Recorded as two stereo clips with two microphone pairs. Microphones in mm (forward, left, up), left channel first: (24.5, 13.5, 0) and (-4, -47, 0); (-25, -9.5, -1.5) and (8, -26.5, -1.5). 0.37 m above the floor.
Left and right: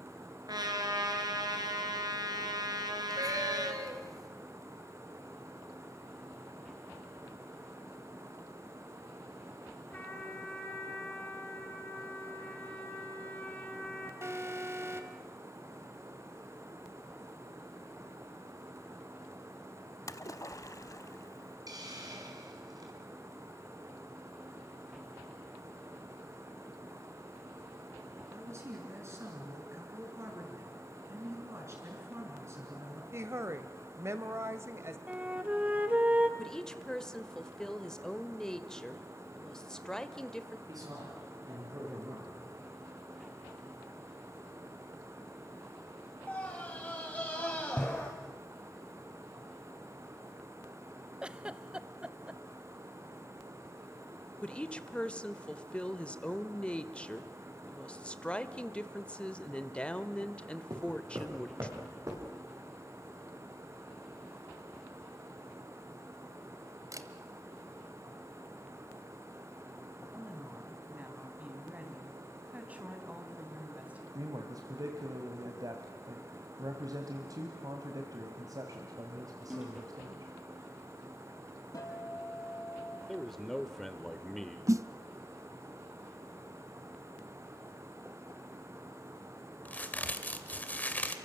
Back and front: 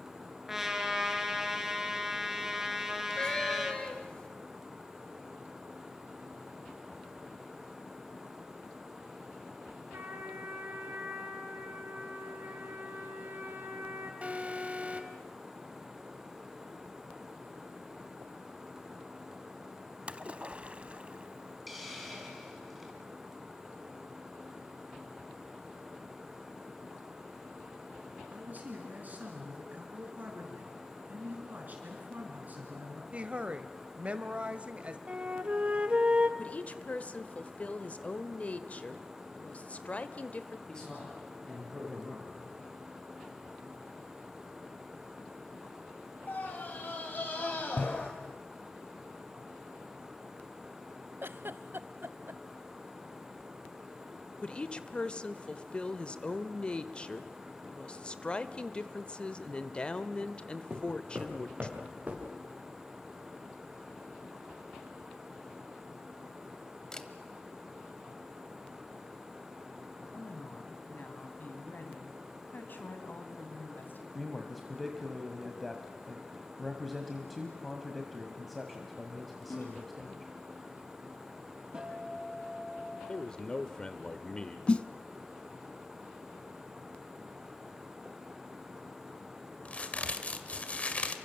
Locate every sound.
0.5 s a trumpet: 110° right, 2.5 m
3.1 s a cat meowing: 140° right, 2 m
9.9 s a trumpet: 5° right, 3 m
14.2 s an alarm: 75° right, 1.5 m
20.1 s a splash: 30° left, 0.7 m
21.7 s a hiss: 115° right, 4 m
28.3 s a man speaking: 70° right, 6 m
33.1 s a woman speaking: 80° right, 1.4 m
35.1 s a flute: 60° right, 1.4 m
36.4 s a woman speaking: 140° left, 1.2 m
40.7 s a man speaking: 140° right, 9.5 m
46.3 s a scream: 130° left, 2 m
51.2 s a giggle: 40° right, 0.6 m
54.4 s a woman speaking: 125° left, 1.0 m
60.7 s footsteps: 90° right, 7 m; by 62.2 s 80° right, 7.5 m
66.9 s a camera shutter: 135° right, 1.3 m
70.1 s a woman speaking: straight behind, 3 m
74.2 s a man speaking: 120° right, 1.8 m
79.5 s a toilet flushing: 165° left, 8.5 m
81.7 s a guitar: 40° left, 6 m
83.1 s a man speaking: 150° left, 1.1 m
84.7 s a snare drum: 145° right, 0.5 m
89.7 s a crack: 120° left, 1.5 m